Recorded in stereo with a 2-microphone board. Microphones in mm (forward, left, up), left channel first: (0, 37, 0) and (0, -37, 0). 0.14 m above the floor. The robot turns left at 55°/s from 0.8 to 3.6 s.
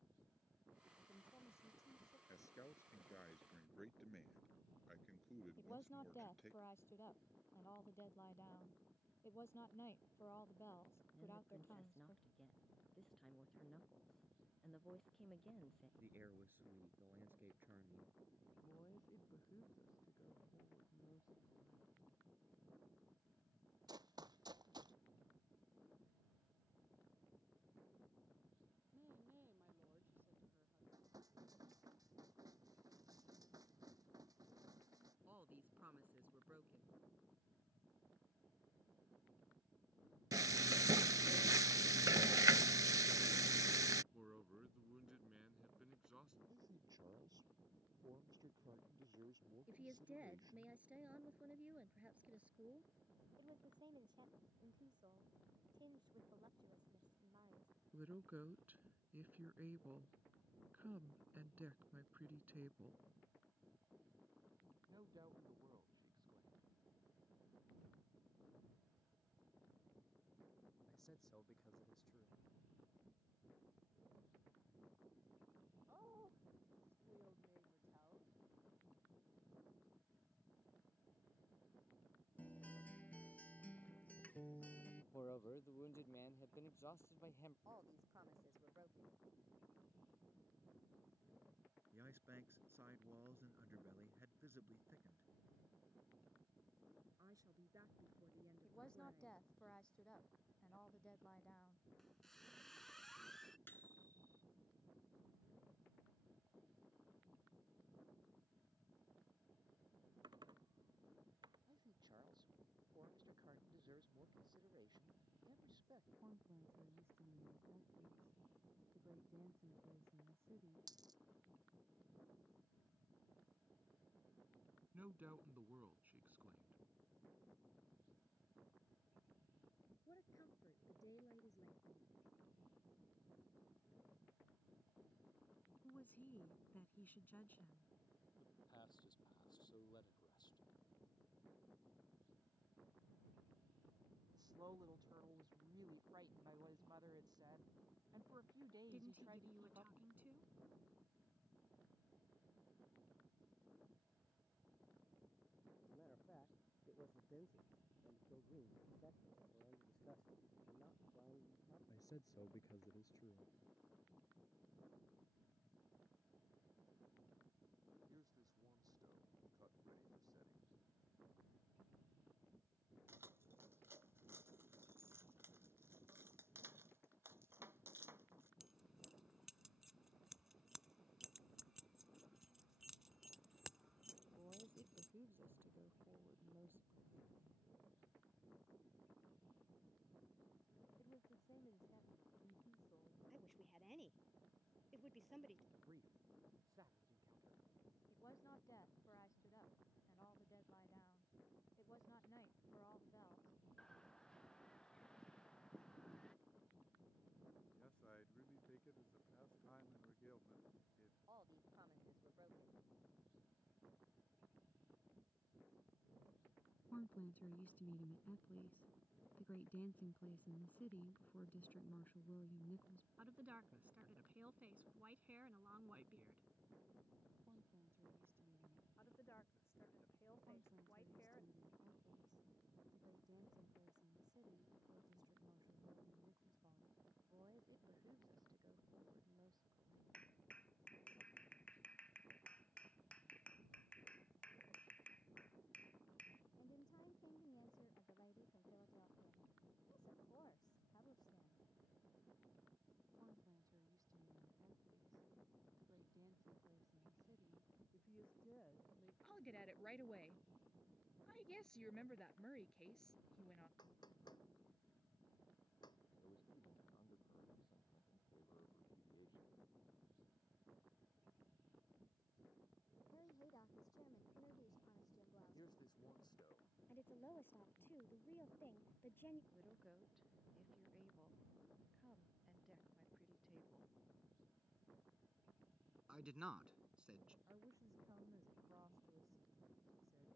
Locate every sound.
1.0 s a woman speaking: 175° left; by 2.2 s 105° left
2.3 s a man speaking: 70° left; by 6.6 s straight ahead
5.6 s a woman speaking: 35° left (ahead or behind)
11.2 s a woman speaking: 5° left (ahead or behind)
16.0 s a man speaking: 30° right (ahead or behind)
18.6 s a woman speaking: 50° left (ahead or behind)
23.9 s running footsteps: 65° right (ahead or behind); by 24.9 s 75° right (ahead or behind)
28.9 s a woman speaking: 30° right (ahead or behind)
30.9 s dishes clattering: 55° right (ahead or behind)
35.3 s a woman speaking: 25° right (ahead or behind)
40.3 s frying: 55° right (ahead or behind)
44.1 s a man speaking: 10° right (ahead or behind)
46.5 s a man speaking: 60° right (ahead or behind)
49.7 s a woman speaking: 20° right (ahead or behind)
53.4 s a woman speaking: 85° right
57.9 s a woman speaking: 25° right (ahead or behind)
64.9 s a woman speaking: 65° right (ahead or behind)
70.9 s a man speaking: 5° left (ahead or behind)
75.9 s a woman speaking: 30° right (ahead or behind)
82.4 s a guitar: 20° left (ahead or behind)
85.1 s a man speaking: 40° left (ahead or behind)
87.7 s a woman speaking: 50° right (ahead or behind)
91.9 s a man speaking: 35° right (ahead or behind)
97.2 s a woman speaking: 50° right (ahead or behind)
98.6 s a woman speaking: 10° left (ahead or behind)
102.0 s a squeak: 5° left (ahead or behind)
103.7 s a microwave: 30° left (ahead or behind)
110.2 s typing on a keyboard: 75° right (ahead or behind)
111.7 s a man speaking: 75° right (ahead or behind)
116.2 s a woman speaking: 35° right (ahead or behind)
120.9 s a dropped coin: 65° right (ahead or behind)
124.9 s a woman speaking: 25° right (ahead or behind)
130.1 s a woman speaking: 55° left (ahead or behind)
135.8 s a woman speaking: 25° left (ahead or behind)
138.4 s a man speaking: 75° left (ahead or behind)
144.3 s a woman speaking: 65° right (ahead or behind)
148.9 s a woman speaking: 25° right (ahead or behind)
155.8 s a man speaking: 10° left (ahead or behind)
161.9 s a man speaking: 55° left (ahead or behind)
168.1 s a man speaking: 60° right (ahead or behind)
173.1 s keys jangling: 35° right (ahead or behind)
178.6 s keys jangling: 5° right (ahead or behind)
184.3 s a woman speaking: 30° right (ahead or behind)
191.0 s a woman speaking: 50° left (ahead or behind)
193.3 s a woman speaking: centre (ahead or behind)
195.7 s a man speaking: 55° right (ahead or behind)
198.1 s a woman speaking: 45° left (ahead or behind)
203.8 s a bird: 10° left (ahead or behind)
207.7 s a man speaking: 15° left (ahead or behind)
211.3 s a woman speaking: 60° right (ahead or behind)
216.9 s a woman speaking: 25° left (ahead or behind)
223.2 s a woman speaking: 20° right (ahead or behind)
227.5 s a woman speaking: 30° right (ahead or behind)
229.0 s a woman speaking: 35° left (ahead or behind)
230.5 s a woman speaking: 65° right (ahead or behind)
237.3 s a woman speaking: 65° right (ahead or behind)
240.1 s a clap: 15° left (ahead or behind)
246.6 s a woman speaking: 70° left (ahead or behind)
253.2 s a woman speaking: 50° right (ahead or behind)
257.9 s a woman speaking: 15° left (ahead or behind)
259.2 s a woman speaking: 10° left (ahead or behind)
263.8 s knocking: 75° left (ahead or behind)
266.2 s a man speaking: 85° left
273.1 s a woman speaking: 60° left (ahead or behind)
275.5 s a man speaking: 75° left (ahead or behind)
276.9 s a woman speaking: 30° left (ahead or behind)
279.5 s a woman speaking: 5° right (ahead or behind)
286.1 s a man speaking: 15° right (ahead or behind)
287.5 s a woman speaking: 50° right (ahead or behind)